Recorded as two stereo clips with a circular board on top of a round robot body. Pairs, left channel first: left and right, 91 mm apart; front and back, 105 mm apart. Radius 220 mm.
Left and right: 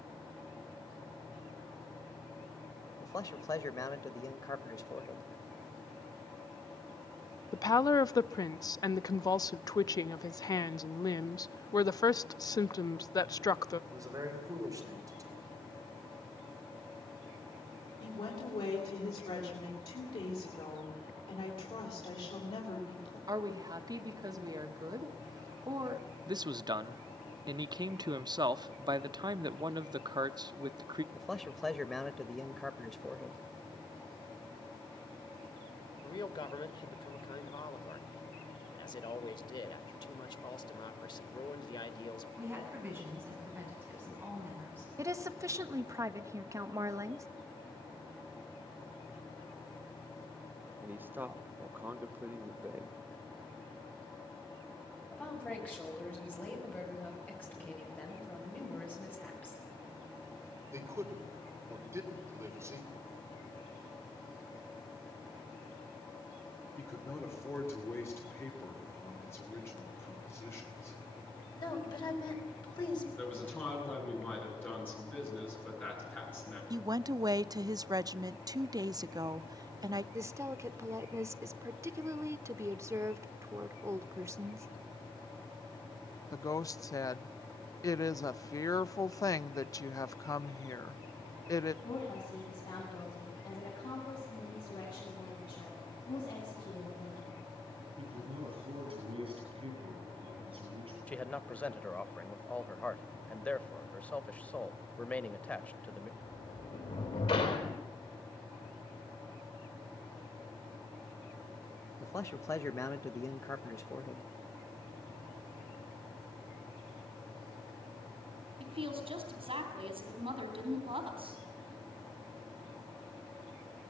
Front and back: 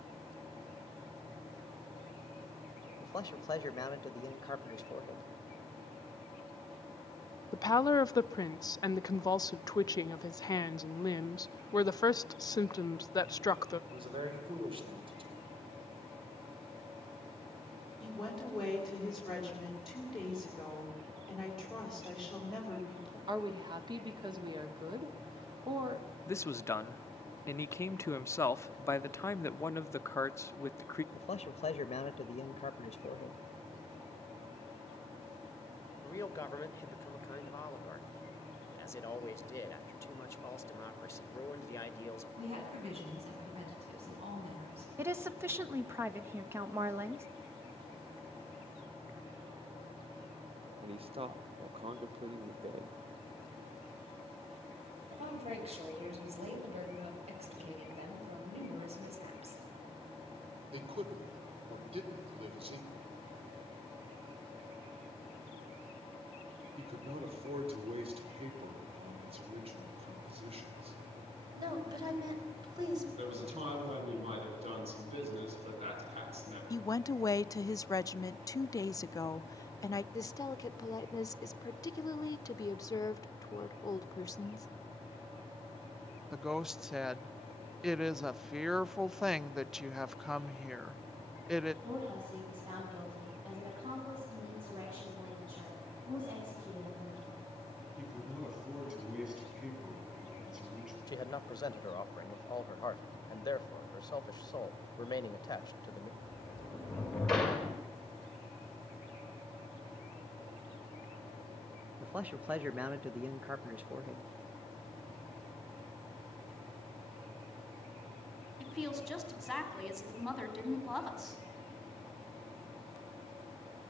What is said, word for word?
The flush of pleasure mounted to the young carpenter's forehead. The pallor of the prince and the convulsive twitching of his hands and limbs were the first symptoms that struck them. It was a very foolish thing to do. He went away to his regiment two days ago, and I trust I shall never be. Are we happy because we are good? Or... This was done, and he came to himself by the time that one of the carts with the creak... The flush of pleasure mounted to the young carpenter's forehead. The real government had become a kind of oligarchy, as it always did after too much false democracy ruined the ideals. We had provisions of preventatives in all matters. It is sufficiently private here, Count Marlanx. And he stopped while contemplating the bed. Upon Frank's shoulders was laid the burden of extricating them from numerous mishaps. They couldn't or didn't live as equals. He could not afford to waste paper on its original compositions. No, but I meant, please. There was a time when we might have done some business, but that's past now. He went away to his regiment two days ago, and I... This delicate politeness is particularly to be observed toward old persons. The ghost said, "It is a fearful thing that you have come here. It is..." Lord Hussey is found guilty as an accomplice in the insurrection of Lincolnshire, who was executed in Lincoln. He could not afford to waste paper on its original. She had not presented her offering with all her heart, and therefore her selfish soul remaining attached to the... The flush of pleasure mounted to the young carpenter's forehead. It feels just exactly as if Mother didn't love us.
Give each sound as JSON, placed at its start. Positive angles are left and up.
{"t": 3.0, "sound": "a man speaking", "azimuth_deg": 45, "distance_m": 1.4}
{"t": 7.5, "sound": "a woman speaking", "azimuth_deg": 50, "distance_m": 0.7}
{"t": 13.9, "sound": "a man speaking", "azimuth_deg": -145, "distance_m": 3.5}
{"t": 18.0, "sound": "a woman speaking", "azimuth_deg": 95, "distance_m": 4.0}
{"t": 23.3, "sound": "a woman speaking", "azimuth_deg": -135, "distance_m": 1.9}
{"t": 26.3, "sound": "a man speaking", "azimuth_deg": -60, "distance_m": 0.8}
{"t": 31.1, "sound": "a man speaking", "azimuth_deg": 5, "distance_m": 0.9}
{"t": 36.0, "sound": "a man speaking", "azimuth_deg": 60, "distance_m": 1.7}
{"t": 42.4, "sound": "a woman speaking", "azimuth_deg": -160, "distance_m": 9.5}
{"t": 45.0, "sound": "a woman speaking", "azimuth_deg": -125, "distance_m": 1.3}
{"t": 50.8, "sound": "a man speaking", "azimuth_deg": -155, "distance_m": 1.1}
{"t": 55.1, "sound": "a woman speaking", "azimuth_deg": 160, "distance_m": 7.0}
{"t": 60.7, "sound": "a man speaking", "azimuth_deg": -150, "distance_m": 3.5}
{"t": 66.8, "sound": "a man speaking", "azimuth_deg": 155, "distance_m": 3.0}
{"t": 71.6, "sound": "a woman speaking", "azimuth_deg": 130, "distance_m": 5.0}
{"t": 73.2, "sound": "a man speaking", "azimuth_deg": 160, "distance_m": 9.0}
{"t": 76.7, "sound": "a woman speaking", "azimuth_deg": -50, "distance_m": 0.7}
{"t": 80.1, "sound": "a woman speaking", "azimuth_deg": -45, "distance_m": 1.0}
{"t": 86.3, "sound": "a woman speaking", "azimuth_deg": 100, "distance_m": 0.7}
{"t": 91.8, "sound": "a woman speaking", "azimuth_deg": 130, "distance_m": 8.5}
{"t": 98.0, "sound": "a man speaking", "azimuth_deg": -100, "distance_m": 10.0}
{"t": 101.1, "sound": "a man speaking", "azimuth_deg": 20, "distance_m": 1.3}
{"t": 106.2, "sound": "a sliding door", "azimuth_deg": 85, "distance_m": 4.5}
{"t": 112.0, "sound": "a man speaking", "azimuth_deg": 115, "distance_m": 1.1}
{"t": 118.6, "sound": "a woman speaking", "azimuth_deg": -95, "distance_m": 3.5}